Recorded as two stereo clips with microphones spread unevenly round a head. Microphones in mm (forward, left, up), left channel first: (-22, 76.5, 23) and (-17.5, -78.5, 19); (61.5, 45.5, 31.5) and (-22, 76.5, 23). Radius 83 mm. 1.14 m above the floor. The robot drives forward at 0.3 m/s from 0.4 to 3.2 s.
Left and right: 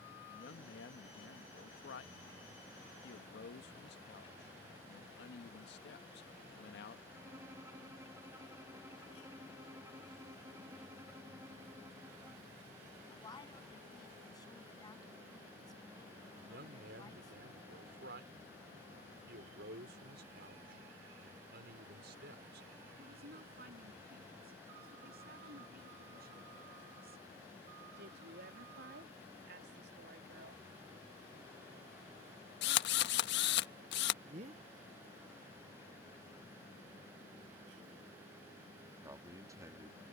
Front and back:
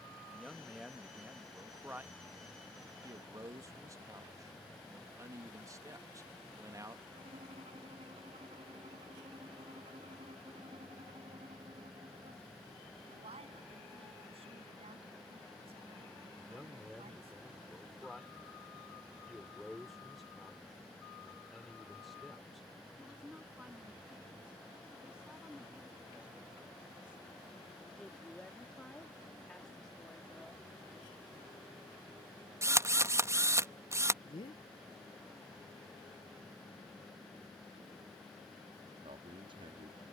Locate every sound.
0.3 s a man speaking: 70° left; by 7.0 s 105° left
7.1 s a violin: 160° right
13.1 s a woman speaking: 155° left
16.4 s a man speaking: 110° right
23.0 s a woman speaking: 115° right
27.9 s a woman speaking: 105° right
32.6 s a drill: 100° left
34.2 s a man speaking: 50° right
38.9 s a man speaking: 160° right